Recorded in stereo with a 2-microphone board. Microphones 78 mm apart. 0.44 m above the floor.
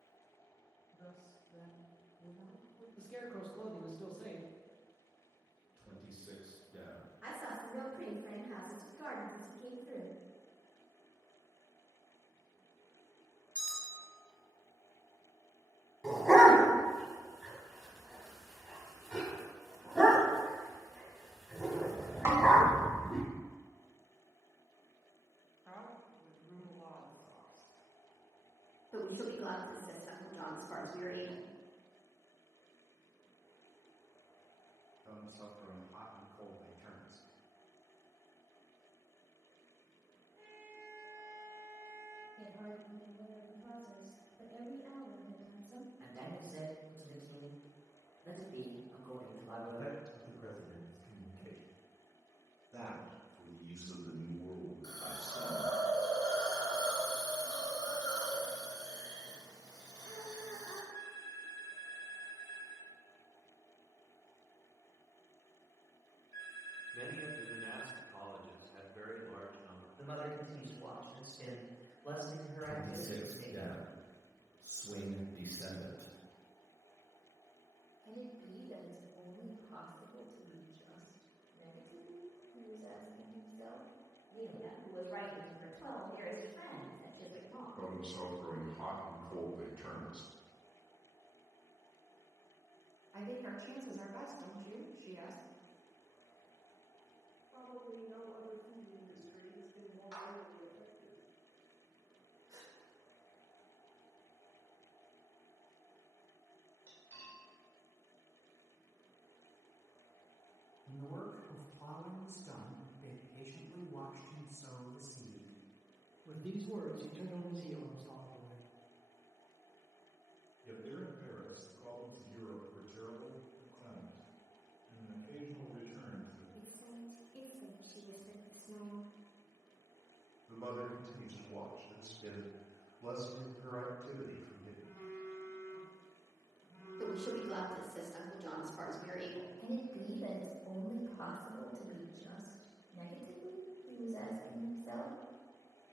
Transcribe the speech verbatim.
Thus, then, the scarecrow's clothing is still safe. Twenty-six down. I saw some real pretty frame houses with gardens as you came through. But we shall be glad to assist Uncle John as far as we are able. Don't suffer in hot and cold they turns. It hardly knew whether the process, but every hour had done something. And that is said to the king, let it be according to my word. Let the president communicate. That for the use of the new world I saw. Many of the monastic colleges had very large numbers. The mother continues to watch and spin, blessing her activity. Down. Swing descendant. Can it be that it's only possible to be just negatively? He was asking himself. Leona, who was writing to her twelve nearest friends at Chiswick Hall. From suffering hot and cold they turns. I think our chances are best, don't you? She asked. Probably no other food industry has been more widely affected. When the work of plowing was done, they patiently watched him sow the seed. With these words, he turned on his heel and stalked away. Yet there in Paris, the problems of Europe were terrible and clement, and an occasional return to she whispered with a smile. The mother continues to watch and spin, blessing her activity from hidden. But we shall be glad to assist Uncle John as far as we are able. Can it be that it's only possible to be just negatively? He was asking himself.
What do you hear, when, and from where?
0.9 s a woman speaking: 40° left (ahead or behind), 1.5 m
3.0 s a man speaking: 15° left (ahead or behind), 0.7 m
5.8 s a man speaking: 15° right (ahead or behind), 1.2 m
7.2 s a woman speaking: 20° right (ahead or behind), 1.1 m
13.6 s a bell: 15° right (ahead or behind), 0.7 m
16.0 s a dog barking: centre (ahead or behind), 1.0 m
22.2 s a snare drum: 35° right (ahead or behind), 1.0 m
25.6 s a woman speaking: 15° left (ahead or behind), 0.7 m
28.9 s a woman speaking: 30° left (ahead or behind), 1.0 m
35.0 s a man speaking: 45° right (ahead or behind), 1.3 m
40.4 s a violin: 30° right (ahead or behind), 1.0 m
42.4 s a woman speaking: 15° right (ahead or behind), 1.9 m
46.0 s a man speaking: 30° right (ahead or behind), 0.9 m
49.6 s a man speaking: 40° left (ahead or behind), 1.1 m
52.7 s a man speaking: 50° right (ahead or behind), 1.9 m
54.8 s a hiss: 65° left (ahead or behind), 0.9 m
60.9 s a phone ringing: 50° left (ahead or behind), 1.8 m
66.9 s a man speaking: 20° right (ahead or behind), 0.8 m
70.0 s a man speaking: 20° left (ahead or behind), 1.6 m
72.6 s a man speaking: 30° left (ahead or behind), 1.1 m
78.0 s a woman speaking: 60° right (ahead or behind), 1.9 m
84.3 s a woman speaking: 35° left (ahead or behind), 1.4 m
87.8 s a man speaking: 10° right (ahead or behind), 1.2 m
93.1 s a woman speaking: 50° right (ahead or behind), 1.3 m
97.5 s a woman speaking: 50° right (ahead or behind), 1.6 m
100.1 s a clap: 10° right (ahead or behind), 1.9 m
102.5 s a gasp: 45° right (ahead or behind), 1.1 m
106.9 s cutlery clinking: 30° left (ahead or behind), 0.9 m
110.9 s a woman speaking: 35° left (ahead or behind), 1.0 m
116.2 s a man speaking: 15° right (ahead or behind), 0.9 m
120.6 s a man speaking: 20° right (ahead or behind), 1.7 m
126.5 s a woman speaking: 20° left (ahead or behind), 1.1 m
130.5 s a man speaking: 50° right (ahead or behind), 1.8 m
134.8 s a phone buzzing: 20° left (ahead or behind), 1.0 m
137.0 s a woman speaking: centre (ahead or behind), 1.0 m
139.6 s a woman speaking: 40° left (ahead or behind), 1.5 m